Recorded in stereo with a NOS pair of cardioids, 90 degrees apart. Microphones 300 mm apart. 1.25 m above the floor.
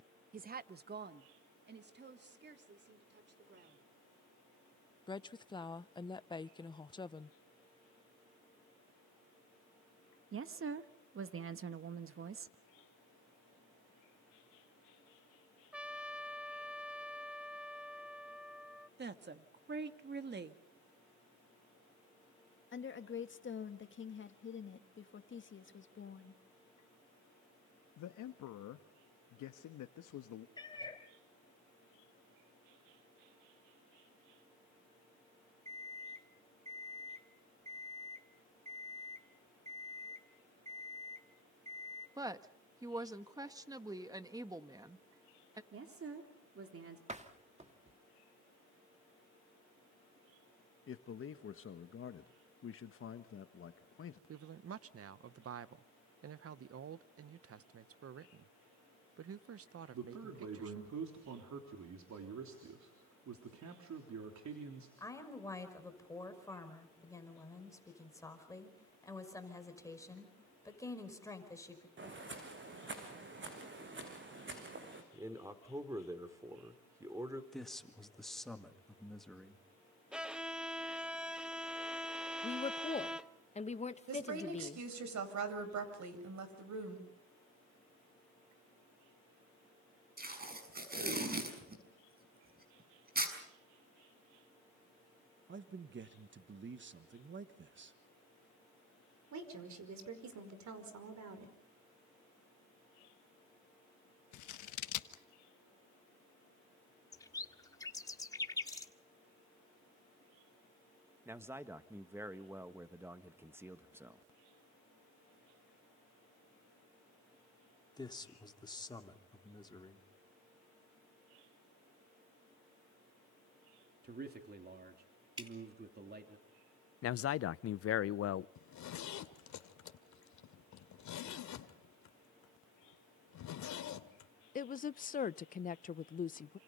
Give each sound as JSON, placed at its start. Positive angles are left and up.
{"t": 0.3, "sound": "a woman speaking", "azimuth_deg": -25, "distance_m": 0.6}
{"t": 5.1, "sound": "a woman speaking", "azimuth_deg": 15, "distance_m": 0.7}
{"t": 10.3, "sound": "a woman speaking", "azimuth_deg": -45, "distance_m": 1.4}
{"t": 15.7, "sound": "a trumpet", "azimuth_deg": -5, "distance_m": 0.6}
{"t": 19.0, "sound": "a woman speaking", "azimuth_deg": -35, "distance_m": 2.0}
{"t": 22.7, "sound": "a woman speaking", "azimuth_deg": 40, "distance_m": 2.0}
{"t": 28.0, "sound": "a man speaking", "azimuth_deg": 70, "distance_m": 1.4}
{"t": 30.6, "sound": "a cat meowing", "azimuth_deg": 15, "distance_m": 3.0}
{"t": 35.6, "sound": "an alarm clock", "azimuth_deg": -20, "distance_m": 2.5}
{"t": 42.2, "sound": "a woman speaking", "azimuth_deg": -10, "distance_m": 1.5}
{"t": 45.7, "sound": "a woman speaking", "azimuth_deg": -45, "distance_m": 3.0}
{"t": 47.1, "sound": "a door slam", "azimuth_deg": -20, "distance_m": 2.0}
{"t": 50.9, "sound": "a man speaking", "azimuth_deg": 40, "distance_m": 1.4}
{"t": 54.3, "sound": "a man speaking", "azimuth_deg": -50, "distance_m": 1.0}
{"t": 59.9, "sound": "a man speaking", "azimuth_deg": -60, "distance_m": 3.5}
{"t": 65.0, "sound": "a woman speaking", "azimuth_deg": 10, "distance_m": 5.0}
{"t": 72.0, "sound": "footsteps", "azimuth_deg": -40, "distance_m": 6.0}
{"t": 75.1, "sound": "a man speaking", "azimuth_deg": -10, "distance_m": 3.5}
{"t": 77.5, "sound": "a man speaking", "azimuth_deg": 0, "distance_m": 2.0}
{"t": 80.1, "sound": "a violin", "azimuth_deg": -5, "distance_m": 1.0}
{"t": 82.4, "sound": "a woman speaking", "azimuth_deg": 20, "distance_m": 1.6}
{"t": 84.1, "sound": "a woman speaking", "azimuth_deg": -65, "distance_m": 6.0}
{"t": 90.2, "sound": "tape being pulled", "azimuth_deg": -30, "distance_m": 6.5}
{"t": 95.5, "sound": "a man speaking", "azimuth_deg": -40, "distance_m": 1.6}
{"t": 99.3, "sound": "a woman speaking", "azimuth_deg": -60, "distance_m": 5.0}
{"t": 104.3, "sound": "scissors", "azimuth_deg": 70, "distance_m": 1.5}
{"t": 107.1, "sound": "a bird", "azimuth_deg": 10, "distance_m": 1.8}
{"t": 111.2, "sound": "a man speaking", "azimuth_deg": -10, "distance_m": 1.5}
{"t": 118.0, "sound": "a man speaking", "azimuth_deg": 15, "distance_m": 2.5}
{"t": 124.0, "sound": "a man speaking", "azimuth_deg": -30, "distance_m": 3.0}
{"t": 125.4, "sound": "dripping", "azimuth_deg": -15, "distance_m": 3.5}
{"t": 127.0, "sound": "a man speaking", "azimuth_deg": 45, "distance_m": 0.6}
{"t": 128.6, "sound": "a zipper", "azimuth_deg": 70, "distance_m": 2.0}
{"t": 134.6, "sound": "a woman speaking", "azimuth_deg": 25, "distance_m": 0.5}